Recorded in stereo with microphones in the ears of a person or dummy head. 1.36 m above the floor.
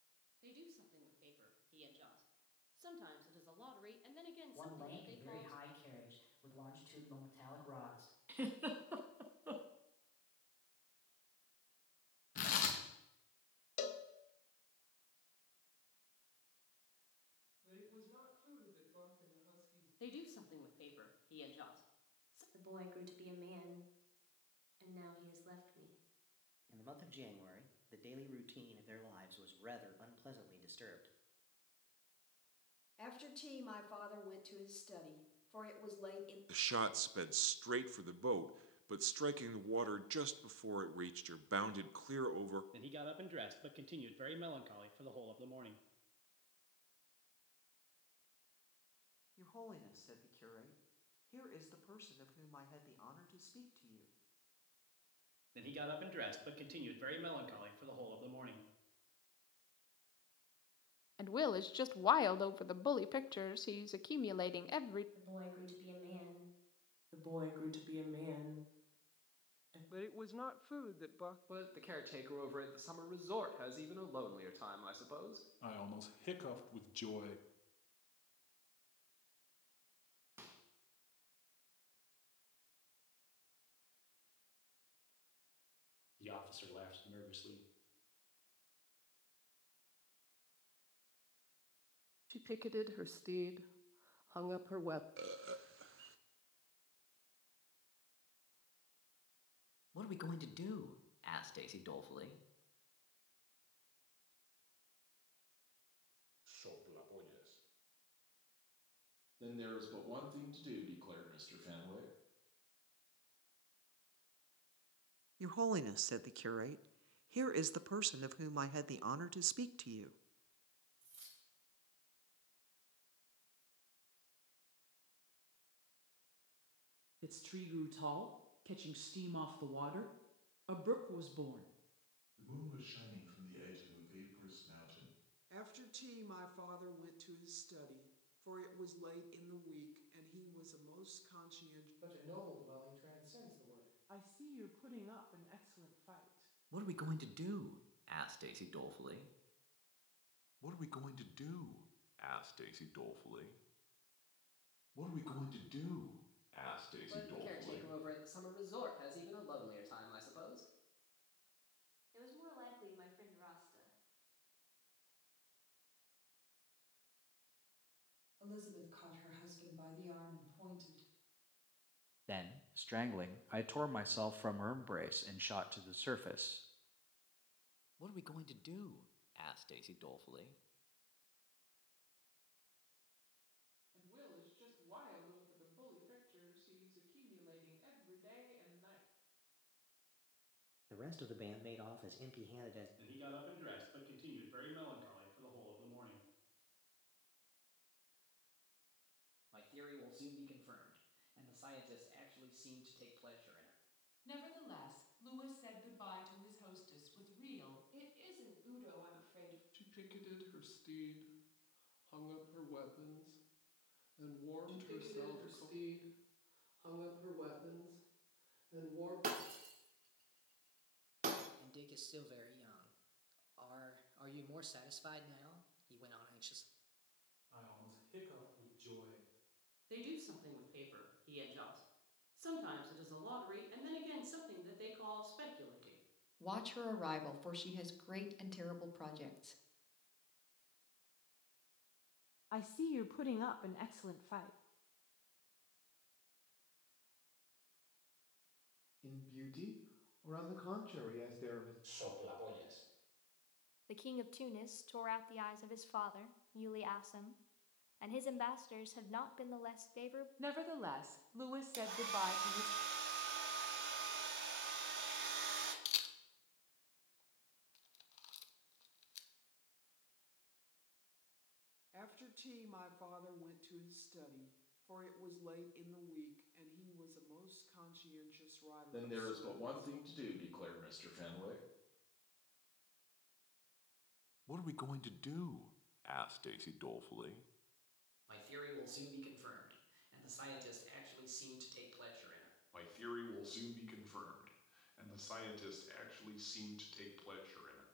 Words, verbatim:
They do something with paper, he and Jot. Sometimes it is a lottery, and then again One something that lank they and very call... high carriage with longitudinal metallic rods. But it was not true to the Clark and the Huskies. They do something with paper, he and Jot. The boy grew to be a man, and now he has left me. In the month of January, the daily routine of their lives was rather unpleasantly disturbed. After tea, my father went to his study, for it was late in... The shot sped straight for the boat, but striking the water just before it reached her, bounded clear over... Then he got up and dressed, but continued very melancholy for the whole of the morning. Your Holiness, said the curate, here is the person of whom I had the honor to speak to you. Then he got up and dressed, but continued very melancholy for the whole of the morning. And Will is just wild over the bully pictures he's accumulating every... The boy grew to be a man. The boy grew to be a man. But it was not food that Buck... But the caretaker over at the summer resort has even a lonelier time, I suppose. I almost hiccuped with joy. The officer laughed nervously. She picketed her steed, hung up her weapon. What are we going to do? Asked Stacy dolefully. Soplapollas. Then there is but one thing to do, declared Mister Fenwick. Your Holiness, said the curate, here is the person of whom I had the honor to speak to you. Its tree grew tall, catching steam off the water. A brook was born. The moon was shining from the edge of a vaporous mountain. After tea, my father went to his study, for it was late in the week, and he was a most conscientious... Such a noble dwelling transcends the word. I see you're putting up an excellent fight. What are we going to do? Asked Stacy dolefully. What are we going to do? Asked Stacy dolefully. What are we going to do? Asked Stacy dolefully. But the caretaker over at the summer resort has even a lonelier time, I suppose. It was more likely my friend Rasta. Elizabeth caught her husband by the arm and pointed. Then, strangling, I tore myself from her embrace and shot to the surface. What are we going to do? Asked Stacy dolefully. And Will is just wild over the bully pictures he's accumulating every day and night. The rest of the band made off as empty-handed as... And he got up and dressed, but continued very melancholy for the whole of the morning. My theory will soon be confirmed, and the scientists actually seem to take pleasure in it. Nevertheless, Louis said goodbye to his hostess with real... It isn't Udo, I'm afraid. She picketed her steed, hung up her weapons, and warmed she herself... her steed, hung up her weapons, and warmed... And Dick is still very young. Are, are you more satisfied now? He went on anxiously. I almost hiccuped with joy. They do something with paper, he and Jot. Sometimes it is a lottery, and then again something that they call speculating. Watch her arrival, for she has great and terrible projects. I see you're putting up an excellent fight. In beauty, or on the contrary, as there are... Soplapollas. The king of Tunis tore out the eyes of his father, Uli Assem, and his ambassadors have not been the less favorable. Nevertheless, Louis said goodbye to his... After tea, my father went to his study, for it was late in the week, and he was a most conscientious writer. Then there is but one thing to do, declared Mister Fenwick. What are we going to do? Asked Stacy dolefully. My theory will soon be confirmed, and the scientists actually seem to take pleasure in it. My theory will soon be confirmed, and the scientists actually seem to take pleasure in it.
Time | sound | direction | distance
0.4 | a woman speaking | 60° right (ahead or behind) | 3 m
4.5 | a man speaking | 20° left (ahead or behind) | 3.5 m
8.3 | a giggle | 10° right (ahead or behind) | 0.9 m
12.3 | tearing paper | 45° left (ahead or behind) | 1.9 m
13.8 | a cowbell | 50° left (ahead or behind) | 1.3 m
17.6 | a woman speaking | 50° right (ahead or behind) | 7 m
20.0 | a woman speaking | 70° left (ahead or behind) | 2.5 m
22.5 | a woman speaking | 65° right (ahead or behind) | 2.5 m
26.7 | a man speaking | 10° right (ahead or behind) | 1.7 m
33.0 | a woman speaking | 10° left (ahead or behind) | 2.5 m
36.5 | a man speaking | 80° right | 0.8 m
42.7 | a man speaking | 40° right (ahead or behind) | 0.8 m
49.4 | a woman speaking | 15° left (ahead or behind) | 2.0 m
55.5 | a man speaking | 55° right (ahead or behind) | 2 m
61.2 | a woman speaking | 25° left (ahead or behind) | 0.5 m
65.2 | a woman speaking | 40° right (ahead or behind) | 7 m
67.1 | a woman speaking | 25° right (ahead or behind) | 2.5 m
69.9 | a woman speaking | 5° left (ahead or behind) | 0.5 m
71.5 | a man speaking | 10° right (ahead or behind) | 1.5 m
75.6 | a man speaking | 50° left (ahead or behind) | 1.8 m
80.4 | a microwave | 10° right (ahead or behind) | 1.5 m
86.2 | a man speaking | 50° left (ahead or behind) | 3.5 m
92.3 | a woman speaking | 10° right (ahead or behind) | 0.6 m
95.2 | a bird | 60° right (ahead or behind) | 0.6 m
99.9 | a man speaking | 80° left | 1.4 m
106.5 | a man speaking | 70° right (ahead or behind) | 1.2 m
109.4 | a man speaking | 30° right (ahead or behind) | 2 m
115.4 | a woman speaking | 80° right | 0.5 m
121.0 | keys jangling | 45° right (ahead or behind) | 5 m
127.2 | a woman speaking | 75° right (ahead or behind) | 0.9 m
132.4 | a man speaking | 55° right (ahead or behind) | 5.5 m
135.5 | a woman speaking | 75° right (ahead or behind) | 1.8 m
142.0 | a man speaking | 40° right (ahead or behind) | 4 m
144.1 | a woman speaking | 15° right (ahead or behind) | 1.4 m
146.7 | a man speaking | 70° right (ahead or behind) | 1.0 m
150.6 | a man speaking | 75° left (ahead or behind) | 1.2 m
154.9 | a man speaking | 35° left (ahead or behind) | 1.7 m
157.1 | a man speaking | 25° left (ahead or behind) | 2.5 m
162.1 | a woman speaking | 20° right (ahead or behind) | 3.5 m
168.4 | a woman speaking | 40° right (ahead or behind) | 6.5 m
172.3 | a man speaking | 10° right (ahead or behind) | 0.6 m
178.0 | a man speaking | 35° left (ahead or behind) | 0.7 m
183.9 | a woman speaking | 30° right (ahead or behind) | 3 m
190.9 | a man speaking | 15° right (ahead or behind) | 0.7 m
193.0 | a man speaking | 30° right (ahead or behind) | 3.5 m
199.5 | a man speaking | 30° right (ahead or behind) | 1.7 m
204.2 | a woman speaking | 25° left (ahead or behind) | 6 m
207.9 | a woman speaking | 45° right (ahead or behind) | 6.5 m
209.7 | a woman speaking | 55° left (ahead or behind) | 2 m
214.7 | a woman speaking | 45° right (ahead or behind) | 5 m
219.2 | breaking glass | 50° right (ahead or behind) | 1.6 m
221.6 | a man speaking | 30° right (ahead or behind) | 1.1 m
227.5 | a man speaking | 50° right (ahead or behind) | 5.5 m
229.9 | a woman speaking | 65° right (ahead or behind) | 3 m
236.4 | a woman speaking | 5° left (ahead or behind) | 2.0 m
242.5 | a woman speaking | 60° left (ahead or behind) | 0.7 m
249.0 | a man speaking | 10° left (ahead or behind) | 2.0 m
251.8 | a man speaking | 45° right (ahead or behind) | 6.5 m
253.9 | a woman speaking | 50° left (ahead or behind) | 0.9 m
260.4 | a woman speaking | 15° right (ahead or behind) | 1.0 m
261.7 | a hair dryer | 70° right (ahead or behind) | 1.4 m
265.9 | a camera shutter | 45° left (ahead or behind) | 1.1 m
271.9 | a woman speaking | 10° right (ahead or behind) | 1.7 m
278.9 | a man speaking | 5° left (ahead or behind) | 3 m
284.5 | a man speaking | 15° left (ahead or behind) | 0.7 m
288.3 | a man speaking | 80° right | 4 m
292.7 | a man speaking | 5° left (ahead or behind) | 3 m